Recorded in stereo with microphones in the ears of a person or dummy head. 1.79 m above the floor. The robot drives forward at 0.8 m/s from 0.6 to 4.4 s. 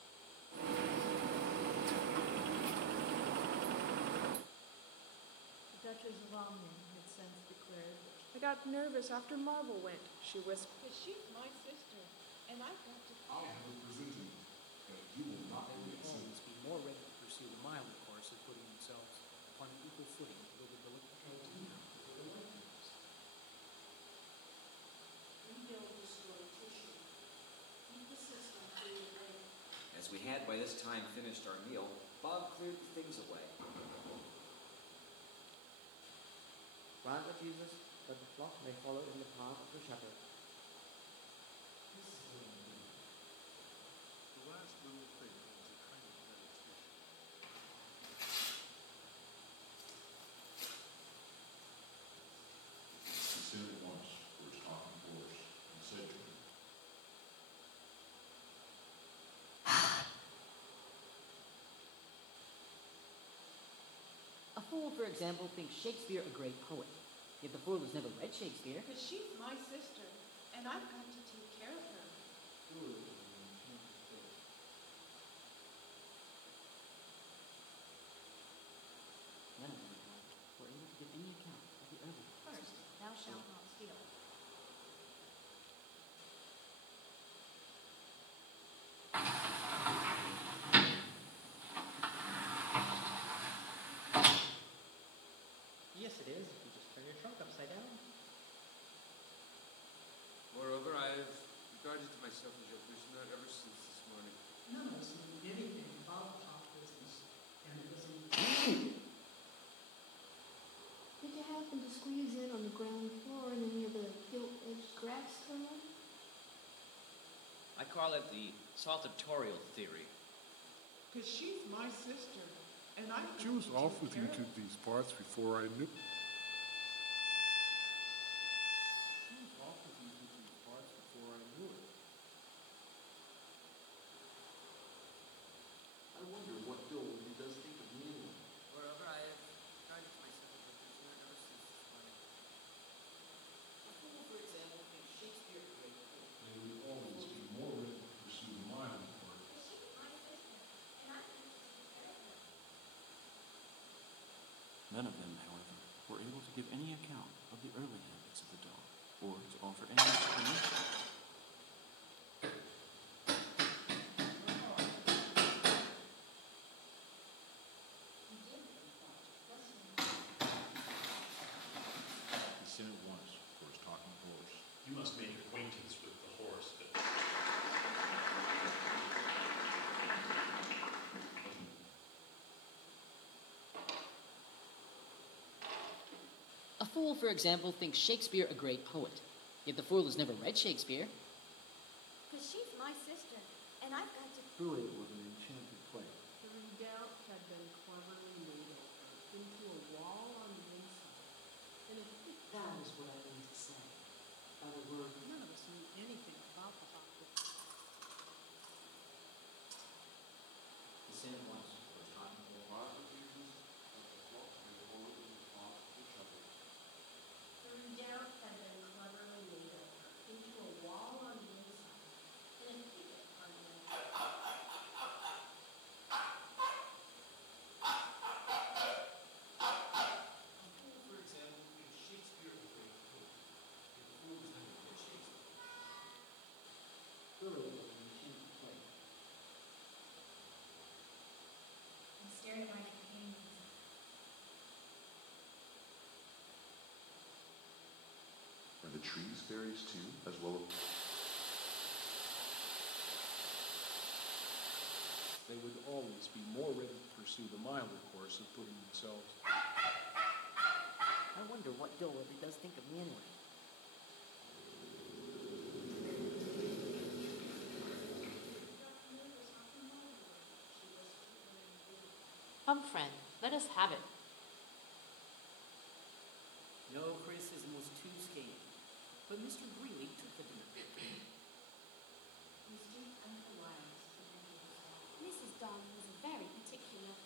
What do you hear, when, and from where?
5.7 s a woman speaking: 45° left (ahead or behind), 1.0 m
8.3 s a woman speaking: 40° right (ahead or behind), 0.5 m
10.8 s a woman speaking: 40° right (ahead or behind), 1.3 m
13.3 s a man speaking: 60° right (ahead or behind), 2.5 m
15.7 s a man speaking: 60° left (ahead or behind), 1.1 m
21.1 s a man speaking: 60° left (ahead or behind), 6 m
25.4 s a woman speaking: 25° right (ahead or behind), 3 m
28.3 s typing on a keyboard: 20° right (ahead or behind), 5.5 m
29.9 s a man speaking: 55° left (ahead or behind), 2.0 m
33.6 s knocking: 55° left (ahead or behind), 10 m
37.0 s a man speaking: 45° right (ahead or behind), 0.6 m
41.9 s a man speaking: 75° left (ahead or behind), 4.5 m
44.4 s a man speaking: 80° left, 1.8 m
47.4 s tearing paper: 20° left (ahead or behind), 4.5 m
53.3 s a man speaking: 75° right (ahead or behind), 3 m
59.6 s breathing: 55° left (ahead or behind), 0.9 m
64.6 s a man speaking: 5° right (ahead or behind), 0.7 m
68.8 s a woman speaking: centre (ahead or behind), 3.5 m
72.7 s a man speaking: 60° right (ahead or behind), 5 m
79.6 s a man speaking: 20° left (ahead or behind), 1.4 m
82.5 s a woman speaking: 5° right (ahead or behind), 2 m
89.1 s a sliding door: 10° right (ahead or behind), 0.7 m
95.9 s a man speaking: 40° right (ahead or behind), 1.2 m
100.5 s a man speaking: 65° left (ahead or behind), 1.7 m
104.7 s a woman speaking: 65° left (ahead or behind), 6 m
108.3 s a drill: 45° left (ahead or behind), 1.4 m
111.2 s a woman speaking: 15° left (ahead or behind), 1.5 m
117.8 s a man speaking: 40° left (ahead or behind), 1.0 m
121.1 s a woman speaking: 70° right (ahead or behind), 2 m
123.4 s a man speaking: 60° right (ahead or behind), 0.6 m
126.0 s a violin: 30° left (ahead or behind), 1.8 m
129.2 s a man speaking: 45° right (ahead or behind), 1.5 m
136.1 s a man speaking: 5° right (ahead or behind), 4.5 m
138.7 s a man speaking: 70° right (ahead or behind), 1.5 m
143.8 s a man speaking: 45° right (ahead or behind), 3.5 m
146.4 s a man speaking: 30° right (ahead or behind), 8 m
149.5 s a woman speaking: 80° left, 9 m
154.9 s a man speaking: 25° right (ahead or behind), 0.6 m
160.0 s breaking glass: 60° right (ahead or behind), 9 m
162.4 s hammering: 55° right (ahead or behind), 0.8 m
168.3 s a woman speaking: 30° right (ahead or behind), 5 m
170.0 s crumpling: centre (ahead or behind), 8 m
172.6 s a man speaking: 75° right (ahead or behind), 0.9 m
174.8 s a man speaking: 55° left (ahead or behind), 5 m
176.9 s a clap: 30° left (ahead or behind), 2.5 m
183.7 s a drawer: 45° right (ahead or behind), 1.5 m
186.8 s a man speaking: 20° left (ahead or behind), 0.7 m
192.3 s a woman speaking: 65° left (ahead or behind), 1.2 m
194.6 s a man speaking: 15° right (ahead or behind), 1.0 m
196.4 s a woman speaking: 55° right (ahead or behind), 0.7 m
202.5 s a woman speaking: 35° left (ahead or behind), 4.5 m
205.2 s a woman speaking: 65° right (ahead or behind), 1.0 m
207.4 s chewing: 65° right (ahead or behind), 8.5 m
211.1 s a man speaking: 75° left (ahead or behind), 6 m
212.7 s a man speaking: 45° right (ahead or behind), 4 m
217.6 s a woman speaking: 25° left (ahead or behind), 10 m
223.9 s a dog barking: 25° right (ahead or behind), 4 m
230.6 s a man speaking: 85° left, 9 m
235.4 s a squeak: 50° right (ahead or behind), 8 m
237.4 s a man speaking: 75° left (ahead or behind), 4.5 m
242.2 s a woman speaking: 70° right (ahead or behind), 9 m
248.8 s a man speaking: 5° left (ahead or behind), 1.3 m
250.7 s a hiss: 5° right (ahead or behind), 0.6 m
255.5 s a man speaking: 15° left (ahead or behind), 1.2 m
259.4 s a dog barking: 15° right (ahead or behind), 5.5 m
261.4 s a man speaking: 45° left (ahead or behind), 0.8 m
264.4 s boiling: 50° left (ahead or behind), 8 m
268.7 s a woman speaking: 55° left (ahead or behind), 7.5 m
272.7 s a woman speaking: 40° left (ahead or behind), 0.7 m
276.9 s a man speaking: 50° right (ahead or behind), 1.5 m
280.8 s a cough: 50° right (ahead or behind), 0.9 m
282.6 s a woman speaking: 50° right (ahead or behind), 4.5 m
285.2 s a woman speaking: 35° left (ahead or behind), 1.4 m